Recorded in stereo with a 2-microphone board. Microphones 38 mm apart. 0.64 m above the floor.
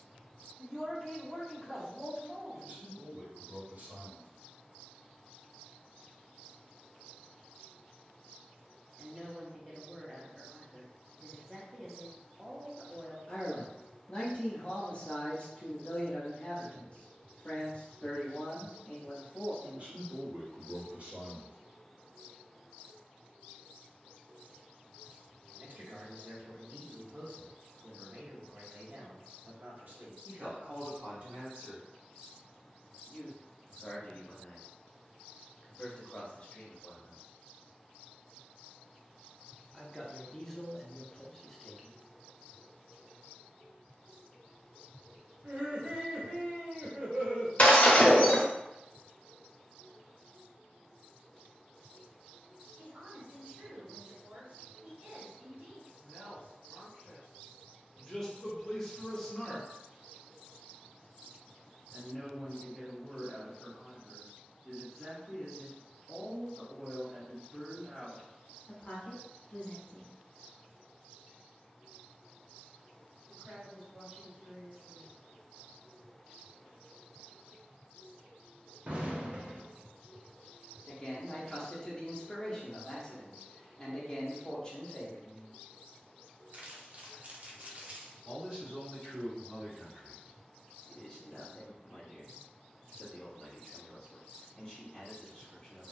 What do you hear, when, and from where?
0.6 s a man speaking: 10° right (ahead or behind), 1.6 m
2.5 s a man speaking: 45° right (ahead or behind), 1.9 m
9.0 s a woman speaking: 10° right (ahead or behind), 0.6 m
13.3 s a man speaking: 35° left (ahead or behind), 0.8 m
19.6 s a man speaking: 40° right (ahead or behind), 1.3 m
25.5 s a man speaking: 50° right (ahead or behind), 0.9 m
30.2 s a woman speaking: 45° right (ahead or behind), 1.2 m
33.0 s a man speaking: 35° left (ahead or behind), 0.7 m
39.7 s a man speaking: 10° left (ahead or behind), 0.5 m
45.4 s laughter: 55° right (ahead or behind), 1.2 m
47.6 s breaking glass: 40° left (ahead or behind), 0.6 m
52.8 s a woman speaking: 45° right (ahead or behind), 1.5 m
55.9 s a woman speaking: 50° right (ahead or behind), 1.6 m
58.0 s a man speaking: 10° left (ahead or behind), 0.5 m
61.9 s a woman speaking: 5° right (ahead or behind), 0.7 m
68.7 s a woman speaking: 40° left (ahead or behind), 0.9 m
73.3 s a woman speaking: 30° right (ahead or behind), 1.7 m
78.8 s an explosion: 45° right (ahead or behind), 0.6 m
80.9 s a man speaking: 20° left (ahead or behind), 0.6 m
86.5 s crumpling: 45° right (ahead or behind), 0.6 m
88.2 s a man speaking: 30° right (ahead or behind), 2.0 m
90.9 s a man speaking: 20° left (ahead or behind), 1.2 m